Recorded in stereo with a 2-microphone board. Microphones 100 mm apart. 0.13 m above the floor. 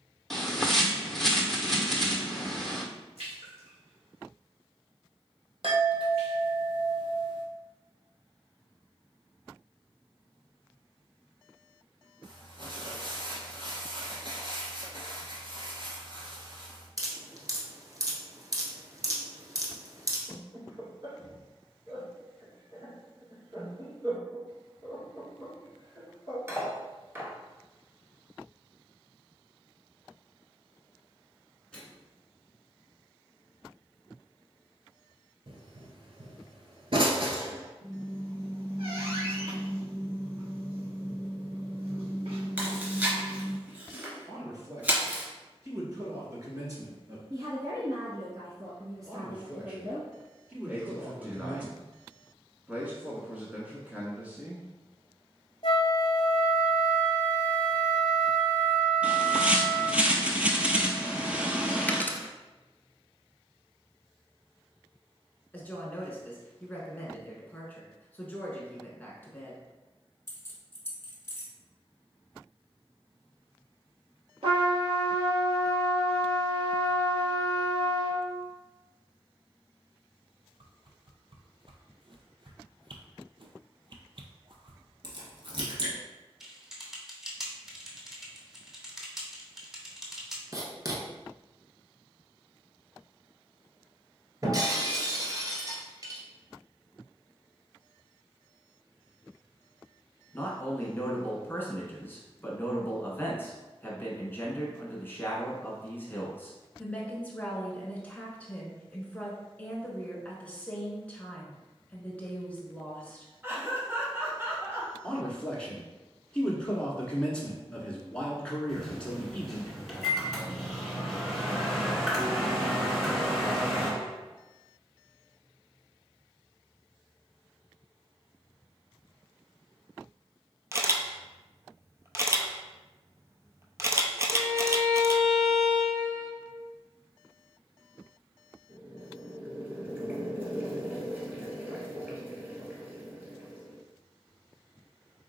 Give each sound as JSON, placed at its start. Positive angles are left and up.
{"t": 0.3, "sound": "a bird", "side_deg": 5, "distance_m": 0.9}
{"t": 3.2, "sound": "a splash", "side_deg": -85, "distance_m": 1.9}
{"t": 5.6, "sound": "a chime", "side_deg": -70, "distance_m": 1.7}
{"t": 12.2, "sound": "crumpling", "side_deg": -55, "distance_m": 1.3}
{"t": 17.0, "sound": "dripping", "side_deg": -35, "distance_m": 1.0}
{"t": 20.3, "sound": "laughter", "side_deg": -45, "distance_m": 1.8}
{"t": 26.5, "sound": "cutlery clinking", "side_deg": -25, "distance_m": 1.1}
{"t": 31.7, "sound": "a microwave", "side_deg": 10, "distance_m": 1.3}
{"t": 35.5, "sound": "a pop", "side_deg": -60, "distance_m": 0.8}
{"t": 37.8, "sound": "a squeak", "side_deg": -65, "distance_m": 1.5}
{"t": 42.6, "sound": "chewing", "side_deg": -20, "distance_m": 1.9}
{"t": 44.3, "sound": "a man speaking", "side_deg": -35, "distance_m": 2.0}
{"t": 47.3, "sound": "a woman speaking", "side_deg": -35, "distance_m": 1.4}
{"t": 49.1, "sound": "a man speaking", "side_deg": -15, "distance_m": 1.6}
{"t": 50.6, "sound": "a man speaking", "side_deg": -15, "distance_m": 1.1}
{"t": 55.6, "sound": "a flute", "side_deg": 55, "distance_m": 0.9}
{"t": 59.0, "sound": "a bird", "side_deg": -15, "distance_m": 0.7}
{"t": 61.9, "sound": "a dropped coin", "side_deg": 20, "distance_m": 0.5}
{"t": 65.5, "sound": "a woman speaking", "side_deg": 20, "distance_m": 1.1}
{"t": 70.3, "sound": "keys jangling", "side_deg": 25, "distance_m": 1.0}
{"t": 74.4, "sound": "a trumpet", "side_deg": -60, "distance_m": 1.9}
{"t": 80.6, "sound": "a whoosh", "side_deg": -60, "distance_m": 0.6}
{"t": 85.0, "sound": "a crack", "side_deg": -50, "distance_m": 1.5}
{"t": 86.4, "sound": "typing on a keyboard", "side_deg": -5, "distance_m": 0.9}
{"t": 90.5, "sound": "writing", "side_deg": -35, "distance_m": 0.9}
{"t": 94.4, "sound": "breaking glass", "side_deg": -40, "distance_m": 1.4}
{"t": 100.3, "sound": "a man speaking", "side_deg": 20, "distance_m": 1.1}
{"t": 106.8, "sound": "a woman speaking", "side_deg": 15, "distance_m": 1.2}
{"t": 113.4, "sound": "laughter", "side_deg": -25, "distance_m": 2.0}
{"t": 115.0, "sound": "a man speaking", "side_deg": 10, "distance_m": 1.2}
{"t": 118.7, "sound": "a microwave", "side_deg": 0, "distance_m": 1.3}
{"t": 130.7, "sound": "a camera shutter", "side_deg": -30, "distance_m": 0.6}
{"t": 134.3, "sound": "a violin", "side_deg": -45, "distance_m": 1.0}
{"t": 138.7, "sound": "boiling", "side_deg": -20, "distance_m": 1.6}